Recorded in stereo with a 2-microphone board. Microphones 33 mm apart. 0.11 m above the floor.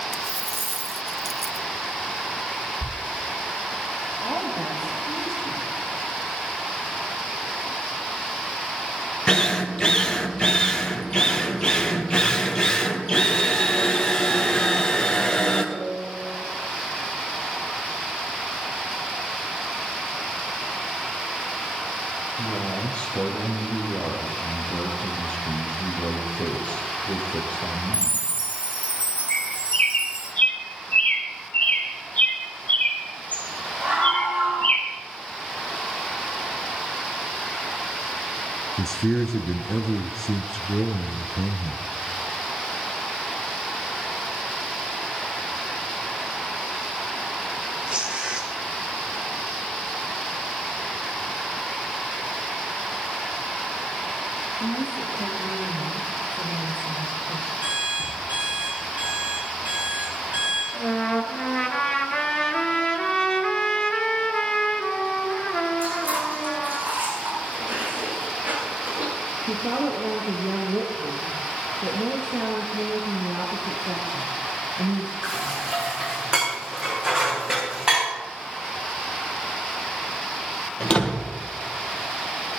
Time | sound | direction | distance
0.1 | a dropped coin | 5° left (ahead or behind) | 0.7 m
2.8 | a thud | 50° left (ahead or behind) | 0.9 m
4.2 | a woman speaking | 15° left (ahead or behind) | 6 m
9.3 | a drill | 25° left (ahead or behind) | 2 m
15.7 | a piano | 60° right (ahead or behind) | 8.5 m
22.4 | a man speaking | 35° left (ahead or behind) | 3 m
27.9 | a chime | 40° right (ahead or behind) | 3.5 m
29.3 | a bird | 55° left (ahead or behind) | 4 m
33.8 | a scream | 30° right (ahead or behind) | 9.5 m
38.8 | a man speaking | 15° left (ahead or behind) | 1.1 m
47.9 | tearing paper | 35° right (ahead or behind) | 2.5 m
54.6 | a woman speaking | 5° left (ahead or behind) | 3.5 m
57.6 | an alarm clock | 75° right (ahead or behind) | 7 m
60.7 | a trumpet | 25° left (ahead or behind) | 2.0 m
65.8 | chewing | 80° right | 8.5 m
69.5 | a woman speaking | 45° right (ahead or behind) | 2 m
75.2 | dishes clattering | 20° right (ahead or behind) | 6.5 m
80.8 | a door slam | 35° left (ahead or behind) | 2.5 m